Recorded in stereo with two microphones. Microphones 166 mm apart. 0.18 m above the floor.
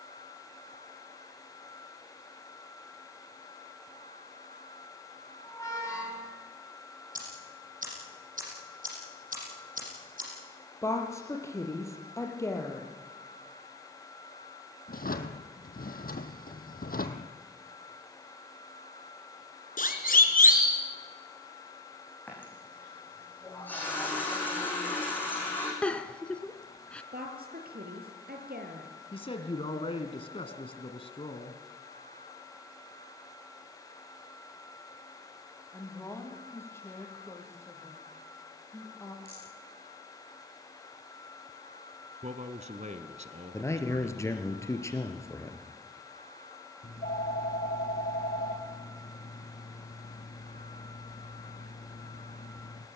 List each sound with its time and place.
5.4 s a squeak: 20° left (ahead or behind), 6.5 m
7.2 s ticking: 55° right (ahead or behind), 8 m
10.8 s a woman speaking: 15° left (ahead or behind), 4.5 m
14.9 s a drawer: 65° left (ahead or behind), 1.8 m
19.8 s a siren: 60° left (ahead or behind), 3 m; by 20.8 s 55° left (ahead or behind), 4 m
22.3 s a running tap: 10° left (ahead or behind), 6.5 m
25.8 s a giggle: 5° left (ahead or behind), 1.2 m
27.1 s a woman speaking: 70° right (ahead or behind), 4.5 m
29.1 s a man speaking: 35° left (ahead or behind), 1.9 m
35.7 s a woman speaking: 15° left (ahead or behind), 5.5 m
39.2 s a rattle: 75° right (ahead or behind), 7 m
42.2 s a man speaking: 45° right (ahead or behind), 1.5 m
43.5 s a man speaking: 15° left (ahead or behind), 3 m
46.8 s a phone ringing: 60° left (ahead or behind), 1.7 m